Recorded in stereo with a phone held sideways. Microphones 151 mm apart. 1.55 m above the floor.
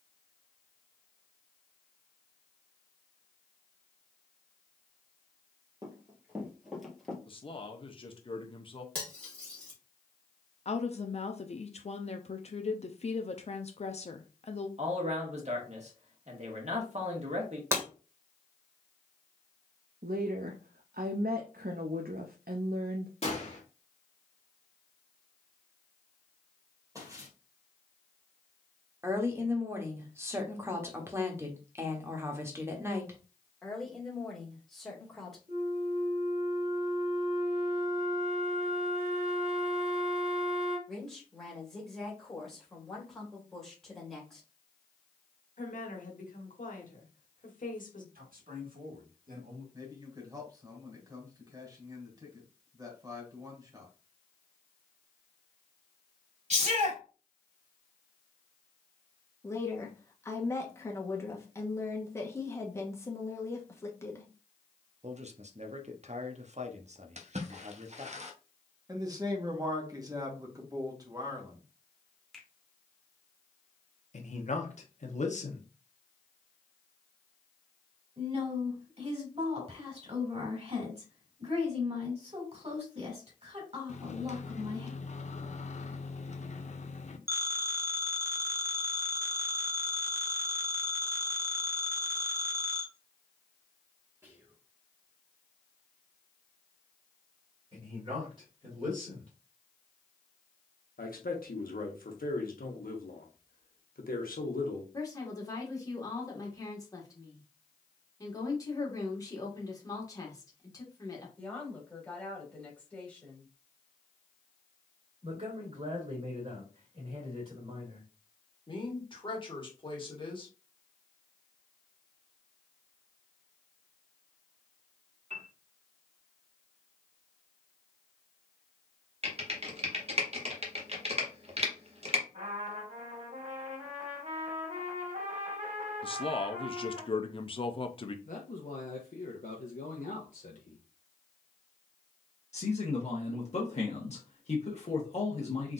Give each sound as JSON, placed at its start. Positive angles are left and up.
{"t": 5.8, "sound": "running footsteps", "side_deg": -25, "distance_m": 1.7}
{"t": 7.3, "sound": "a man speaking", "side_deg": 35, "distance_m": 0.7}
{"t": 8.9, "sound": "cutlery clinking", "side_deg": 10, "distance_m": 1.9}
{"t": 10.7, "sound": "a woman speaking", "side_deg": 45, "distance_m": 0.5}
{"t": 14.8, "sound": "a man speaking", "side_deg": -50, "distance_m": 1.6}
{"t": 17.7, "sound": "breaking glass", "side_deg": -20, "distance_m": 1.5}
{"t": 20.0, "sound": "a woman speaking", "side_deg": -80, "distance_m": 0.5}
{"t": 23.2, "sound": "a gunshot", "side_deg": 45, "distance_m": 1.5}
{"t": 26.9, "sound": "footsteps", "side_deg": -25, "distance_m": 2.5}
{"t": 29.0, "sound": "a woman speaking", "side_deg": -15, "distance_m": 1.2}
{"t": 33.6, "sound": "a woman speaking", "side_deg": 0, "distance_m": 1.9}
{"t": 35.5, "sound": "a flute", "side_deg": -55, "distance_m": 2.5}
{"t": 40.9, "sound": "a woman speaking", "side_deg": 0, "distance_m": 2.0}
{"t": 45.6, "sound": "a woman speaking", "side_deg": 60, "distance_m": 1.4}
{"t": 48.1, "sound": "a man speaking", "side_deg": -70, "distance_m": 1.9}
{"t": 49.7, "sound": "a man speaking", "side_deg": -25, "distance_m": 2.0}
{"t": 56.5, "sound": "a shout", "side_deg": -50, "distance_m": 2.5}
{"t": 59.4, "sound": "a woman speaking", "side_deg": 20, "distance_m": 1.1}
{"t": 65.0, "sound": "a man speaking", "side_deg": -50, "distance_m": 0.8}
{"t": 67.2, "sound": "a splash", "side_deg": -50, "distance_m": 0.7}
{"t": 68.9, "sound": "a man speaking", "side_deg": -25, "distance_m": 1.3}
{"t": 72.3, "sound": "a finger snap", "side_deg": 0, "distance_m": 1.4}
{"t": 74.1, "sound": "a man speaking", "side_deg": 50, "distance_m": 0.9}
{"t": 78.2, "sound": "a woman speaking", "side_deg": -45, "distance_m": 2.5}
{"t": 83.9, "sound": "a microwave", "side_deg": 50, "distance_m": 0.6}
{"t": 87.3, "sound": "a phone ringing", "side_deg": -20, "distance_m": 1.0}
{"t": 94.2, "sound": "whispering", "side_deg": -20, "distance_m": 1.5}
{"t": 97.7, "sound": "a man speaking", "side_deg": -35, "distance_m": 2.0}
{"t": 101.0, "sound": "a man speaking", "side_deg": 70, "distance_m": 1.2}
{"t": 104.9, "sound": "a woman speaking", "side_deg": 25, "distance_m": 1.6}
{"t": 111.4, "sound": "a woman speaking", "side_deg": 10, "distance_m": 2.0}
{"t": 115.2, "sound": "a man speaking", "side_deg": -50, "distance_m": 2.5}
{"t": 118.7, "sound": "a woman speaking", "side_deg": 35, "distance_m": 1.5}
{"t": 125.3, "sound": "a piano", "side_deg": -45, "distance_m": 1.5}
{"t": 129.2, "sound": "typing on a keyboard", "side_deg": -45, "distance_m": 1.0}
{"t": 132.3, "sound": "a trumpet", "side_deg": -55, "distance_m": 2.5}
{"t": 136.0, "sound": "a man speaking", "side_deg": 35, "distance_m": 0.6}
{"t": 138.2, "sound": "a man speaking", "side_deg": 55, "distance_m": 0.8}
{"t": 142.5, "sound": "a man speaking", "side_deg": 45, "distance_m": 1.1}